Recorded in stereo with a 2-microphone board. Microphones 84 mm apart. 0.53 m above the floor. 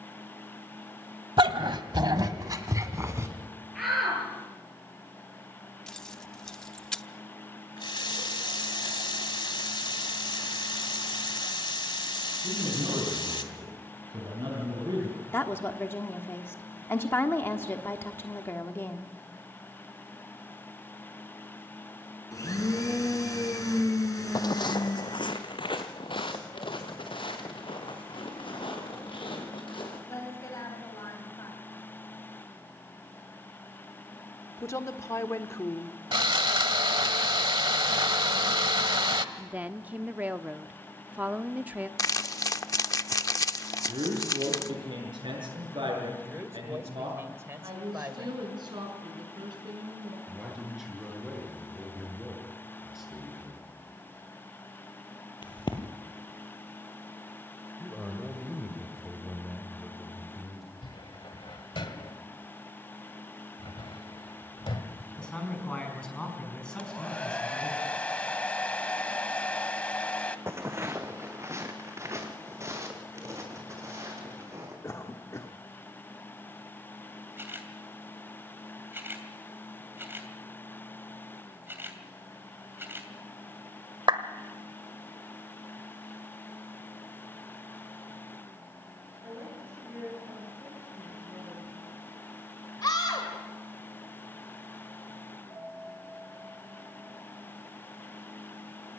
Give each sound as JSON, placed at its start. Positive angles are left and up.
{"t": 1.4, "sound": "a dog barking", "side_deg": -80, "distance_m": 1.3}
{"t": 3.8, "sound": "a shout", "side_deg": 0, "distance_m": 8.5}
{"t": 5.9, "sound": "keys jangling", "side_deg": 10, "distance_m": 0.6}
{"t": 7.8, "sound": "a running tap", "side_deg": 70, "distance_m": 1.8}
{"t": 12.4, "sound": "a man speaking", "side_deg": -55, "distance_m": 4.5}
{"t": 15.3, "sound": "a woman speaking", "side_deg": 30, "distance_m": 1.4}
{"t": 22.3, "sound": "a blender", "side_deg": 45, "distance_m": 3.0}
{"t": 24.4, "sound": "footsteps", "side_deg": 55, "distance_m": 0.9}
{"t": 30.1, "sound": "a woman speaking", "side_deg": 45, "distance_m": 3.0}
{"t": 34.6, "sound": "a woman speaking", "side_deg": 35, "distance_m": 1.1}
{"t": 36.1, "sound": "sawing", "side_deg": -70, "distance_m": 0.9}
{"t": 39.4, "sound": "a woman speaking", "side_deg": -20, "distance_m": 0.6}
{"t": 42.0, "sound": "crumpling", "side_deg": 45, "distance_m": 0.6}
{"t": 43.9, "sound": "a man speaking", "side_deg": -70, "distance_m": 7.5}
{"t": 46.2, "sound": "a man speaking", "side_deg": -30, "distance_m": 2.0}
{"t": 47.6, "sound": "a woman speaking", "side_deg": -60, "distance_m": 6.5}
{"t": 50.3, "sound": "a man speaking", "side_deg": -5, "distance_m": 6.5}
{"t": 55.4, "sound": "a crack", "side_deg": 65, "distance_m": 2.5}
{"t": 57.8, "sound": "a man speaking", "side_deg": 0, "distance_m": 2.5}
{"t": 60.8, "sound": "a cupboard door", "side_deg": 75, "distance_m": 1.7}
{"t": 65.2, "sound": "a man speaking", "side_deg": 10, "distance_m": 5.5}
{"t": 66.8, "sound": "a hair dryer", "side_deg": 15, "distance_m": 1.1}
{"t": 70.5, "sound": "footsteps", "side_deg": -30, "distance_m": 1.2}
{"t": 74.8, "sound": "a cough", "side_deg": 35, "distance_m": 1.2}
{"t": 77.4, "sound": "a camera shutter", "side_deg": -25, "distance_m": 2.5}
{"t": 84.1, "sound": "a clap", "side_deg": -70, "distance_m": 1.5}
{"t": 89.2, "sound": "a woman speaking", "side_deg": -25, "distance_m": 10.0}
{"t": 92.8, "sound": "a scream", "side_deg": 55, "distance_m": 3.0}
{"t": 95.5, "sound": "a piano", "side_deg": 30, "distance_m": 6.5}